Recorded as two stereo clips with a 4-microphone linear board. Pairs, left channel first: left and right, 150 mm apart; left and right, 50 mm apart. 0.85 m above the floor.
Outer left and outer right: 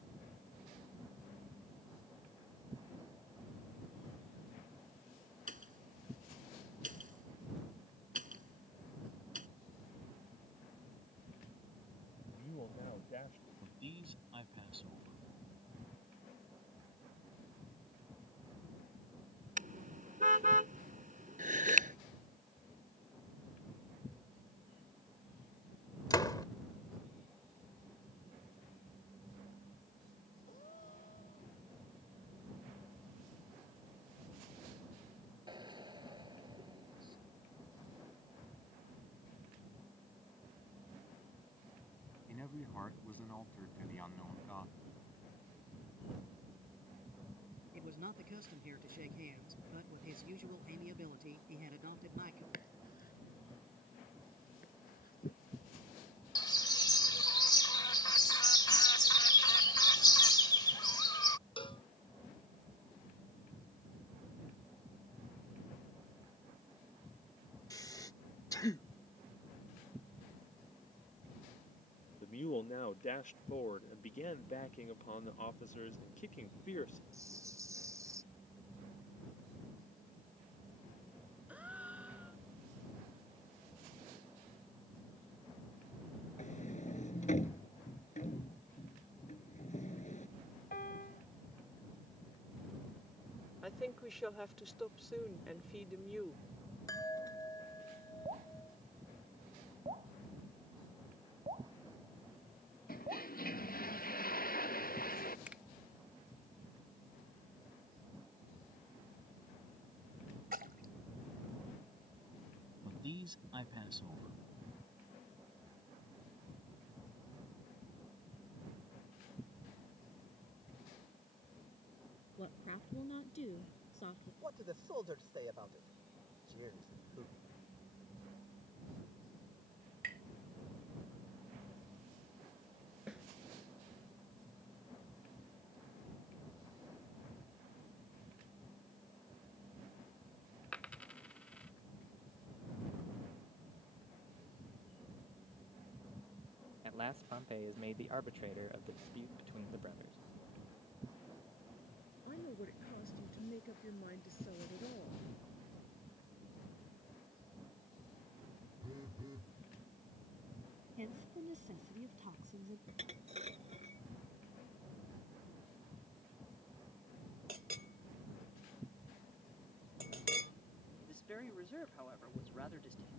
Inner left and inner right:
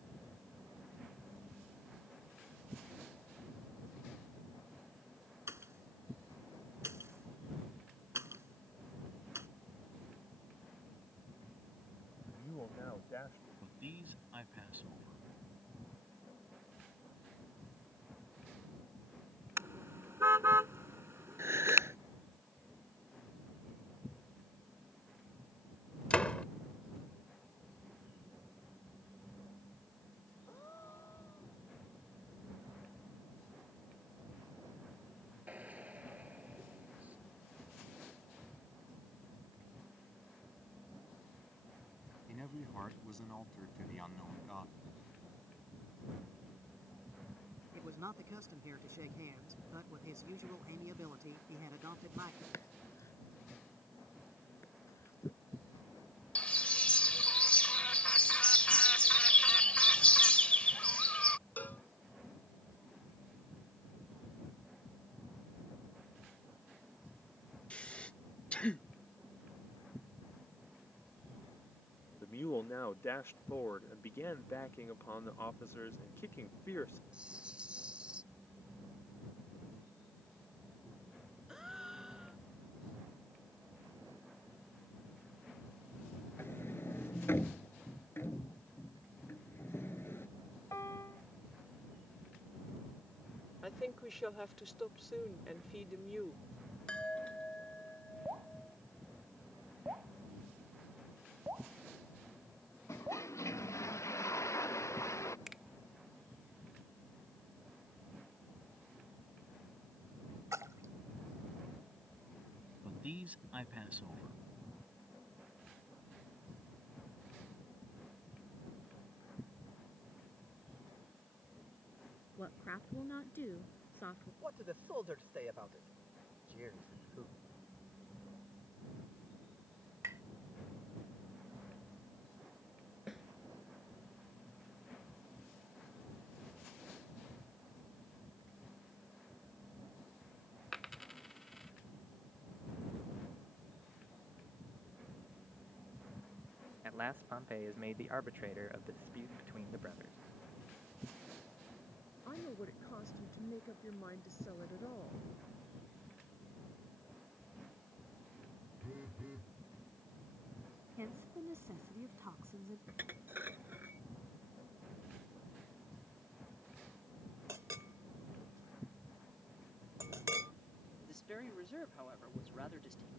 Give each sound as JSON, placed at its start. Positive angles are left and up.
{"t": 5.5, "sound": "a pop", "side_deg": -60}
{"t": 12.3, "sound": "a man speaking", "side_deg": 60}
{"t": 13.6, "sound": "a man speaking", "side_deg": -40}
{"t": 19.6, "sound": "a car horn", "side_deg": -60}
{"t": 21.4, "sound": "a gasp", "side_deg": -60}
{"t": 26.1, "sound": "a door slam", "side_deg": 25}
{"t": 30.5, "sound": "a gasp", "side_deg": 60}
{"t": 35.5, "sound": "a drill", "side_deg": -30}
{"t": 42.3, "sound": "a man speaking", "side_deg": 10}
{"t": 47.7, "sound": "a man speaking", "side_deg": -75}
{"t": 52.5, "sound": "chopping", "side_deg": 75}
{"t": 56.4, "sound": "a bird", "side_deg": 25}
{"t": 61.6, "sound": "a cowbell", "side_deg": 35}
{"t": 67.7, "sound": "breathing", "side_deg": 25}
{"t": 72.2, "sound": "a man speaking", "side_deg": 55}
{"t": 77.1, "sound": "a rattle", "side_deg": -20}
{"t": 81.5, "sound": "a gasp", "side_deg": -10}
{"t": 86.4, "sound": "a sliding door", "side_deg": 55}
{"t": 90.7, "sound": "a piano", "side_deg": 85}
{"t": 93.6, "sound": "a woman speaking", "side_deg": 0}
{"t": 96.9, "sound": "a chime", "side_deg": 25}
{"t": 98.2, "sound": "dripping", "side_deg": -50}
{"t": 102.9, "sound": "a toilet flushing", "side_deg": 80}
{"t": 105.5, "sound": "a finger snap", "side_deg": -10}
{"t": 110.5, "sound": "a splash", "side_deg": -85}
{"t": 112.8, "sound": "a man speaking", "side_deg": -30}
{"t": 122.4, "sound": "a woman speaking", "side_deg": 50}
{"t": 124.4, "sound": "a man speaking", "side_deg": -30}
{"t": 130.0, "sound": "tapping", "side_deg": -80}
{"t": 133.1, "sound": "a snare drum", "side_deg": -5}
{"t": 140.7, "sound": "a dropped coin", "side_deg": 10}
{"t": 146.8, "sound": "a man speaking", "side_deg": -40}
{"t": 152.2, "sound": "a woman speaking", "side_deg": 90}
{"t": 158.8, "sound": "a phone buzzing", "side_deg": -30}
{"t": 161.0, "sound": "a woman speaking", "side_deg": -55}
{"t": 162.9, "sound": "dishes clattering", "side_deg": -45}
{"t": 167.5, "sound": "a clink", "side_deg": -75}
{"t": 171.1, "sound": "a woman speaking", "side_deg": 10}